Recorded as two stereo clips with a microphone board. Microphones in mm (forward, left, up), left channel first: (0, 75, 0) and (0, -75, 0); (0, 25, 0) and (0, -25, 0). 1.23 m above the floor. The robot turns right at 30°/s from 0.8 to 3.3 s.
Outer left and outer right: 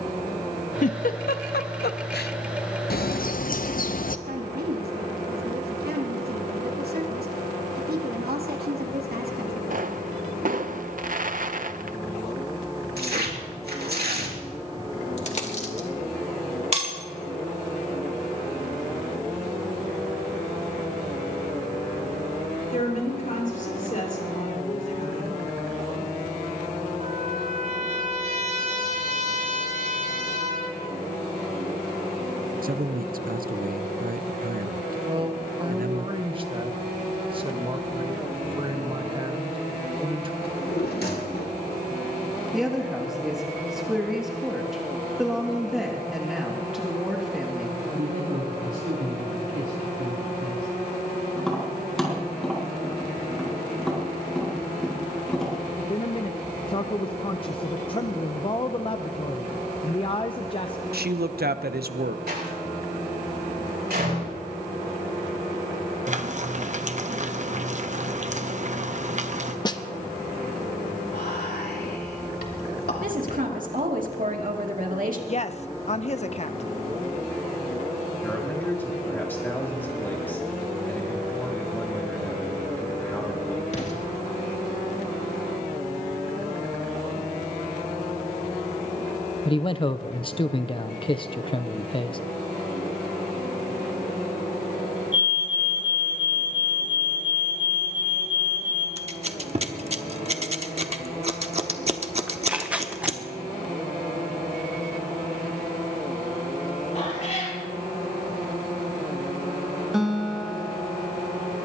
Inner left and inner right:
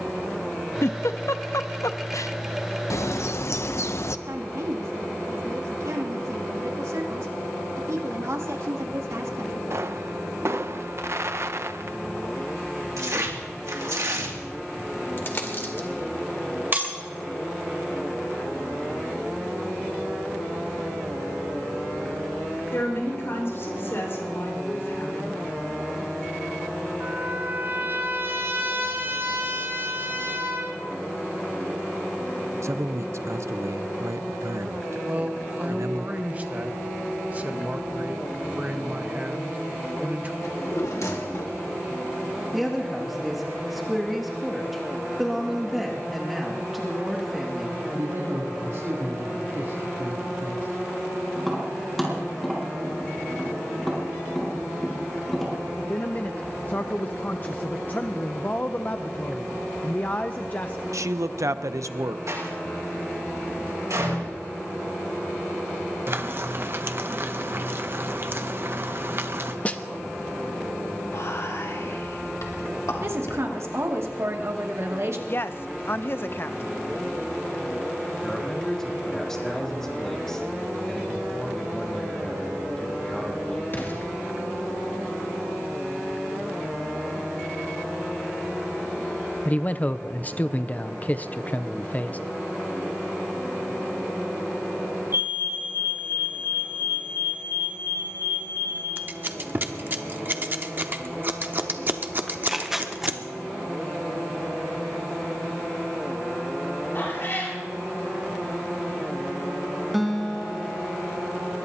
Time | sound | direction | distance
0.8 | a giggle | 50° left (ahead or behind) | 0.5 m
2.9 | a bird | 70° left (ahead or behind) | 0.6 m
4.3 | a woman speaking | 75° right (ahead or behind) | 2.5 m
9.7 | a pop | 55° right (ahead or behind) | 0.6 m
13.0 | tearing paper | 75° right (ahead or behind) | 2.5 m
15.2 | a dropped coin | 45° left (ahead or behind) | 1.9 m
16.7 | breaking glass | 40° right (ahead or behind) | 3 m
22.7 | a woman speaking | 55° left (ahead or behind) | 4.5 m
27.0 | a trumpet | 50° right (ahead or behind) | 5 m
32.6 | a man speaking | 65° right (ahead or behind) | 0.5 m
35.0 | a man speaking | 30° right (ahead or behind) | 1.4 m
40.4 | a drawer | 80° left | 2 m
42.5 | a woman speaking | 5° right (ahead or behind) | 2.0 m
47.9 | a man speaking | 65° right (ahead or behind) | 3 m
51.4 | tapping | 5° left (ahead or behind) | 5 m
55.8 | a man speaking | 35° left (ahead or behind) | 0.6 m
60.9 | a woman speaking | 75° right (ahead or behind) | 0.7 m
62.3 | a door slam | 85° right | 5.5 m
66.1 | frying | 45° right (ahead or behind) | 0.8 m
69.7 | a snare drum | 25° left (ahead or behind) | 0.6 m
71.1 | whispering | 75° left (ahead or behind) | 3 m
73.0 | a woman speaking | 60° right (ahead or behind) | 2 m
75.3 | a woman speaking | 45° left (ahead or behind) | 0.6 m
78.2 | a man speaking | 10° left (ahead or behind) | 3 m
83.7 | an explosion | 45° left (ahead or behind) | 2.5 m
89.5 | a man speaking | 30° left (ahead or behind) | 0.5 m
95.1 | a fire alarm | 55° right (ahead or behind) | 5.5 m
99.0 | scissors | 40° right (ahead or behind) | 0.9 m
102.3 | tearing paper | 10° right (ahead or behind) | 1.0 m
107.0 | a cat meowing | 45° left (ahead or behind) | 4.5 m
109.9 | a guitar | 5° right (ahead or behind) | 1.9 m